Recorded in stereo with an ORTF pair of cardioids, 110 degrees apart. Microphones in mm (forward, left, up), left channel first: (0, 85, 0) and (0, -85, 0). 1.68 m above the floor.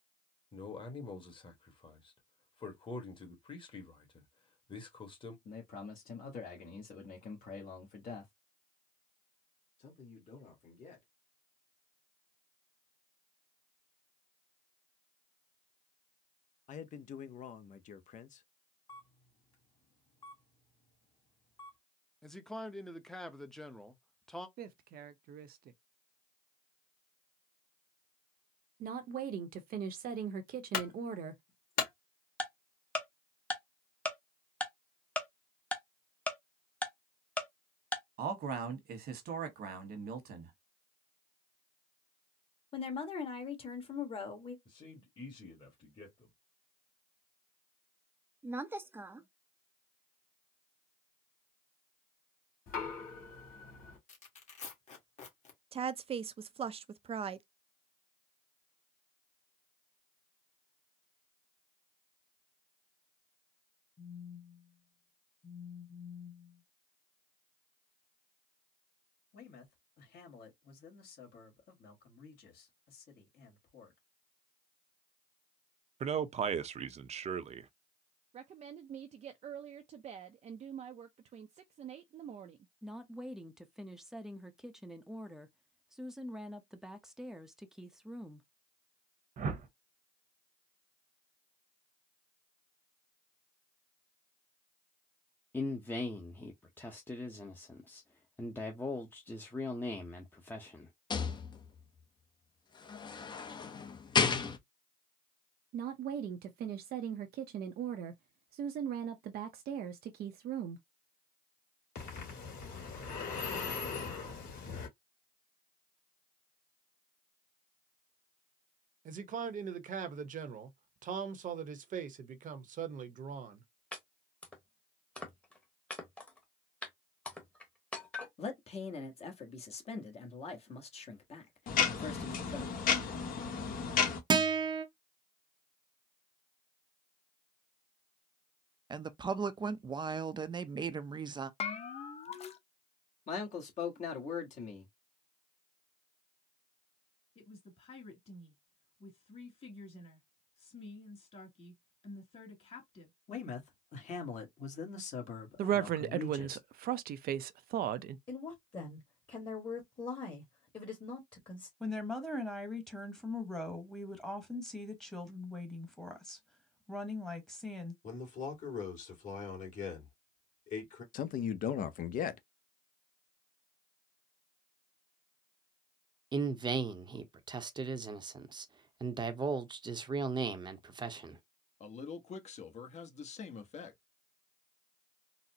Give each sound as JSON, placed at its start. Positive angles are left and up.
{"t": 0.5, "sound": "a man speaking", "azimuth_deg": 30, "distance_m": 1.4}
{"t": 5.5, "sound": "a man speaking", "azimuth_deg": 55, "distance_m": 1.3}
{"t": 9.8, "sound": "a man speaking", "azimuth_deg": 40, "distance_m": 1.5}
{"t": 16.7, "sound": "a man speaking", "azimuth_deg": 45, "distance_m": 0.7}
{"t": 18.9, "sound": "a camera shutter", "azimuth_deg": 30, "distance_m": 1.7}
{"t": 22.2, "sound": "a man speaking", "azimuth_deg": 0, "distance_m": 0.7}
{"t": 24.6, "sound": "a man speaking", "azimuth_deg": -65, "distance_m": 0.7}
{"t": 28.8, "sound": "a woman speaking", "azimuth_deg": -65, "distance_m": 0.9}
{"t": 30.7, "sound": "a clunk", "azimuth_deg": 60, "distance_m": 1.7}
{"t": 32.4, "sound": "ticking", "azimuth_deg": 10, "distance_m": 0.8}
{"t": 38.2, "sound": "a man speaking", "azimuth_deg": -70, "distance_m": 1.3}
{"t": 42.7, "sound": "a woman speaking", "azimuth_deg": 35, "distance_m": 1.4}
{"t": 44.6, "sound": "a man speaking", "azimuth_deg": 25, "distance_m": 1.4}
{"t": 48.4, "sound": "a woman speaking", "azimuth_deg": -15, "distance_m": 0.5}
{"t": 52.7, "sound": "knocking", "azimuth_deg": 65, "distance_m": 2.5}
{"t": 54.1, "sound": "tearing paper", "azimuth_deg": 45, "distance_m": 1.5}
{"t": 55.7, "sound": "a woman speaking", "azimuth_deg": -35, "distance_m": 0.5}
{"t": 64.0, "sound": "a phone buzzing", "azimuth_deg": 25, "distance_m": 1.6}
{"t": 69.3, "sound": "a man speaking", "azimuth_deg": 65, "distance_m": 2.0}
{"t": 76.0, "sound": "a man speaking", "azimuth_deg": -40, "distance_m": 0.6}
{"t": 78.3, "sound": "a woman speaking", "azimuth_deg": -45, "distance_m": 0.5}
{"t": 82.8, "sound": "a woman speaking", "azimuth_deg": -5, "distance_m": 0.6}
{"t": 89.4, "sound": "a whoosh", "azimuth_deg": -50, "distance_m": 0.9}
{"t": 95.5, "sound": "a man speaking", "azimuth_deg": 10, "distance_m": 0.8}
{"t": 101.1, "sound": "a rattle", "azimuth_deg": 25, "distance_m": 0.7}
{"t": 105.7, "sound": "a woman speaking", "azimuth_deg": -65, "distance_m": 0.6}
{"t": 112.0, "sound": "breathing", "azimuth_deg": 55, "distance_m": 2.0}
{"t": 119.0, "sound": "a man speaking", "azimuth_deg": -50, "distance_m": 0.9}
{"t": 123.9, "sound": "chopping", "azimuth_deg": 5, "distance_m": 1.1}
{"t": 128.4, "sound": "a man speaking", "azimuth_deg": 40, "distance_m": 1.1}
{"t": 131.7, "sound": "ticking", "azimuth_deg": 60, "distance_m": 1.2}
{"t": 134.3, "sound": "a guitar", "azimuth_deg": -25, "distance_m": 0.7}
{"t": 138.9, "sound": "a woman speaking", "azimuth_deg": -25, "distance_m": 0.5}
{"t": 141.6, "sound": "a bell", "azimuth_deg": 40, "distance_m": 0.6}
{"t": 143.3, "sound": "a man speaking", "azimuth_deg": 45, "distance_m": 1.2}
{"t": 147.3, "sound": "a woman speaking", "azimuth_deg": 40, "distance_m": 2.5}
{"t": 153.3, "sound": "a man speaking", "azimuth_deg": 45, "distance_m": 1.4}
{"t": 155.6, "sound": "a woman speaking", "azimuth_deg": -65, "distance_m": 0.5}
{"t": 158.3, "sound": "a woman speaking", "azimuth_deg": 30, "distance_m": 1.4}
{"t": 161.8, "sound": "a woman speaking", "azimuth_deg": 0, "distance_m": 1.1}
{"t": 168.0, "sound": "a man speaking", "azimuth_deg": 50, "distance_m": 2.0}
{"t": 171.1, "sound": "a man speaking", "azimuth_deg": 55, "distance_m": 0.6}
{"t": 176.3, "sound": "a man speaking", "azimuth_deg": -25, "distance_m": 0.7}
{"t": 181.8, "sound": "a man speaking", "azimuth_deg": 40, "distance_m": 0.9}